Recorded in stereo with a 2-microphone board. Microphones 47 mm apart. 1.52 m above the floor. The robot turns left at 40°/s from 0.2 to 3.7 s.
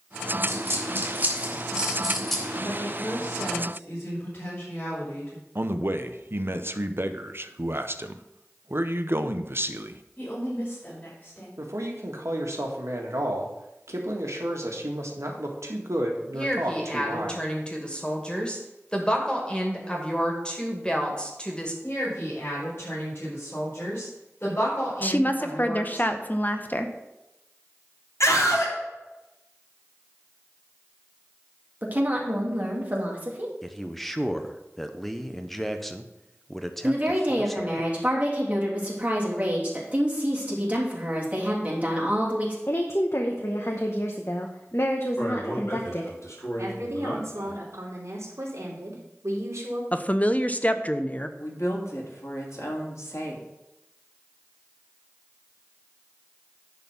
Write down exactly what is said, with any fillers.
But the real sense is in potentiality to... On the way, he met three beggars who asked him, "Where are you going, Vasily?" He only missed them next day. Before you can call yourself a man at all, Kipling assures us you must not look too good. Here, he added, turning to the soldiers, "The buckle end of your two belts to this..." Here, he added, turning to the soldiers, "The buckle end..." She must have heard their shouts and laughter. But cannot one learn philosophy? Yet he was sure that Lee and Jackson would attempt... On the very day of her marriage, Barbaik had noted with surprise and rage that things ceased to be done for her as they had been done all the weeks... In eighteen thirty-three, a hundred years ago, marriage was not conducted. After the onslaught upon the nest was ended, we usually... A familiar step drew near. We built it for its own sake.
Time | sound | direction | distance
0.5 | a dropped coin | 60° right (ahead or behind) | 2.5 m
2.6 | a woman speaking | 100° left | 4.5 m
5.5 | a man speaking | 50° right (ahead or behind) | 0.7 m
10.2 | a woman speaking | 40° left (ahead or behind) | 4 m
11.6 | a man speaking | 80° right | 1.8 m
16.3 | a woman speaking | 20° left (ahead or behind) | 2 m
21.8 | a woman speaking | 55° left (ahead or behind) | 4.5 m
25.0 | a woman speaking | 40° left (ahead or behind) | 0.9 m
28.2 | a scream | 85° left | 3.5 m
31.8 | a woman speaking | 35° right (ahead or behind) | 2.5 m
33.6 | a man speaking | 5° left (ahead or behind) | 0.9 m
36.8 | a woman speaking | 30° right (ahead or behind) | 3 m
42.7 | a woman speaking | 65° left (ahead or behind) | 1.0 m
45.2 | a man speaking | 85° left | 3.5 m
46.6 | a woman speaking | 75° right (ahead or behind) | 3 m
49.9 | a woman speaking | 30° left (ahead or behind) | 0.7 m
51.4 | a woman speaking | 85° left | 2.5 m